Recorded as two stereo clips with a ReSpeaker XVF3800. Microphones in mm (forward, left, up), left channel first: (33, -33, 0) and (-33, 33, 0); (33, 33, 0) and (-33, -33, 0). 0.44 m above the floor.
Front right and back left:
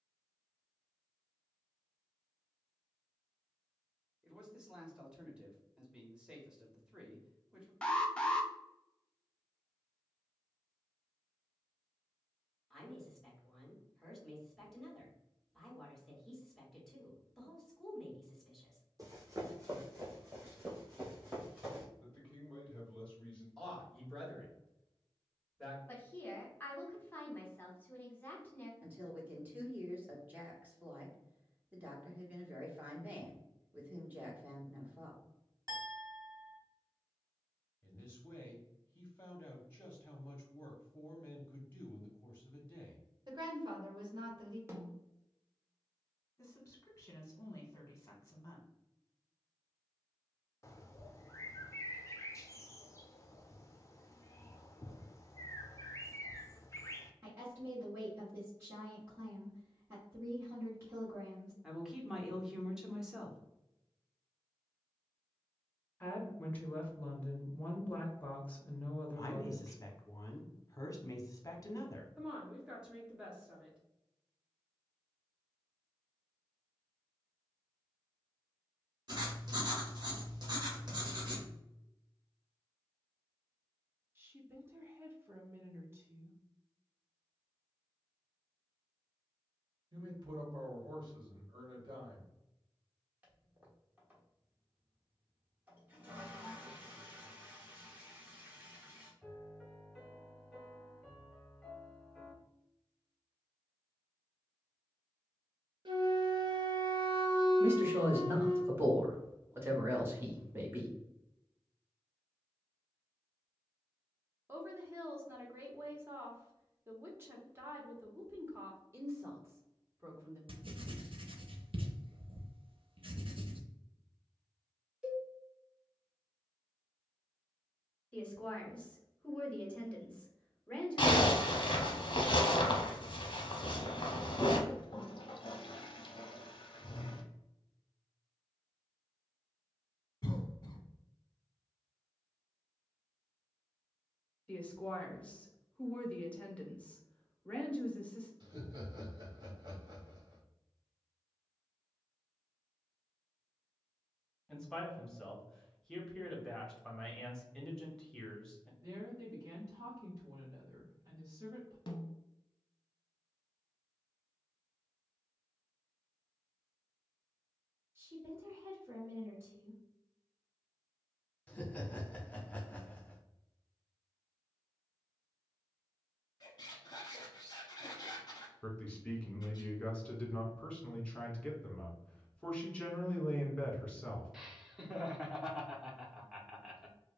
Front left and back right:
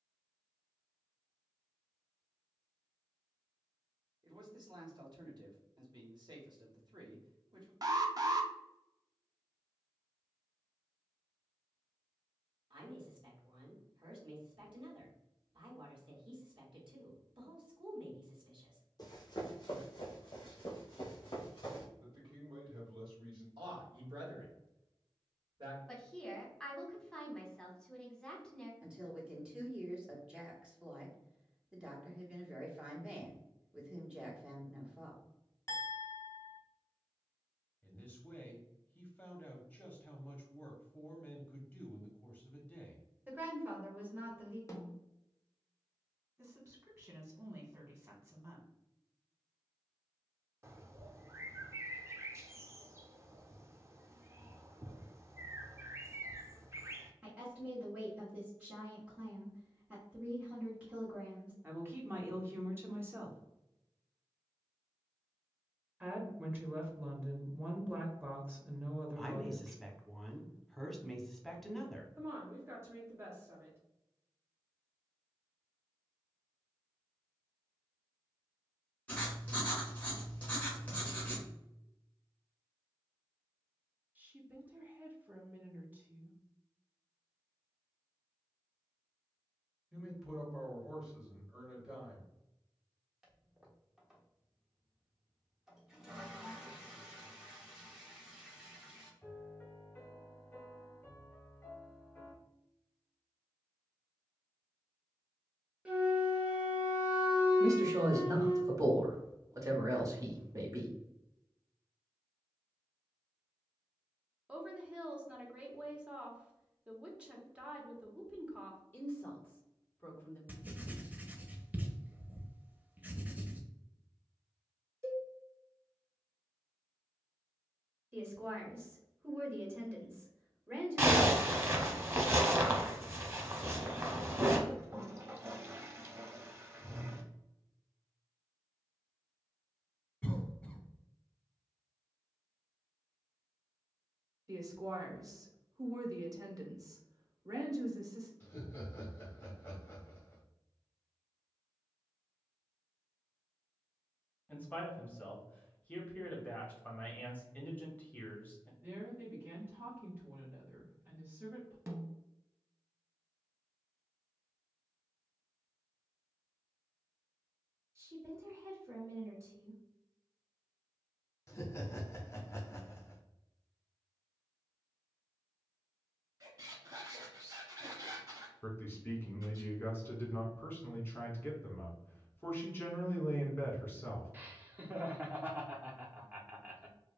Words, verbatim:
It was this last alternative, as being the safest of the three, which... I may suspect one. Hurst may suspect another. Bywater said he suspected too. The whole school may be suspicious. That the king might have less reason... Ah, ye brethren. That... But here I will confine myself to an exact narrative. Until within two years of Jack's flight, the doctor had been a very fine man, with whom Jack found no fault. In this way, he found out just how much work four men could do in the course of a day. The grandfather was not the least... The subscription is only thirty cents a month. I estimate the weight of this giant clam at three hundred kilograms. I will keep my ill humor to myself. Had, when she left London, one black box and no other luggage. I may suspect one. Hurst may suspect another. Come on, we've got to make the best of it. She bent her head for a minute or two. You may put up our horses and earn a dime. Mister Shaw is not a bore, whatever else he may be. Over the hills, not a great ways off, the woodchuck died with the whooping cough. Insults broke from the... The esquires, who were the attendants, ran to the... The esquires, who were the attendants, ran to his assistance. In spite of himself, he appeared abashed by my aunt's indigent tears. And there they began talking to one another, and the servant... She bent her head for a minute or two. Strictly speaking, Lady Augusta did not personally try to get them up, for she generally lay in bed herself.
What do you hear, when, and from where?
4.2 s a man speaking: 145° right, 1.3 m
7.8 s an alarm: 120° right, 0.6 m
12.7 s a woman speaking: 135° right, 1.8 m
19.0 s running footsteps: 85° left, 1.3 m; by 21.9 s 75° left, 2.5 m
22.0 s a man speaking: 125° right, 1.7 m
23.6 s a man speaking: 130° right, 1.8 m
25.9 s a woman speaking: 25° right, 1.1 m
28.8 s a woman speaking: 160° left, 1.2 m
35.7 s a clink: 95° left, 1.2 m
37.8 s a man speaking: 5° right, 0.9 m
43.3 s a woman speaking: 155° left, 1.4 m
44.7 s a snare drum: 85° left, 1.1 m
46.4 s a woman speaking: 90° right, 1.4 m
50.6 s a bird: 90° right, 0.5 m
57.2 s a woman speaking: 160° left, 1.4 m
61.6 s a woman speaking: 150° right, 1.1 m
66.0 s a woman speaking: 95° right, 1.0 m
69.2 s a woman speaking: 45° right, 0.8 m
72.2 s a woman speaking: 155° right, 0.8 m
79.1 s writing: 115° left, 1.3 m
84.2 s a woman speaking: 170° left, 0.9 m
89.9 s a man speaking: 140° left, 1.6 m
93.2 s a toilet flushing: 150° left, 1.3 m
99.2 s a piano: 55° left, 1.3 m
105.8 s a flute: 150° left, 1.0 m
107.6 s a man speaking: 170° right, 1.2 m
114.5 s a woman speaking: 160° left, 1.1 m
118.9 s a woman speaking: 100° left, 1.4 m
120.5 s writing: 155° left, 0.6 m
125.0 s a cowbell: 155° right, 1.4 m
128.1 s a woman speaking: 105° right, 1.2 m
131.0 s a zipper: 75° right, 0.8 m
134.7 s a toilet flushing: 70° right, 0.6 m
140.2 s a cough: 30° right, 0.8 m
144.5 s a woman speaking: 115° right, 1.0 m
148.4 s laughter: 105° left, 2.0 m
154.5 s a man speaking: 25° left, 1.1 m
158.8 s a woman speaking: 165° left, 1.3 m
161.9 s a snare drum: 75° right, 0.8 m
167.9 s a woman speaking: 175° right, 1.6 m
171.5 s laughter: 20° left, 0.9 m
176.4 s a squeak: 90° right, 1.5 m
178.6 s a man speaking: 20° left, 1.2 m
184.3 s laughter: 155° right, 0.8 m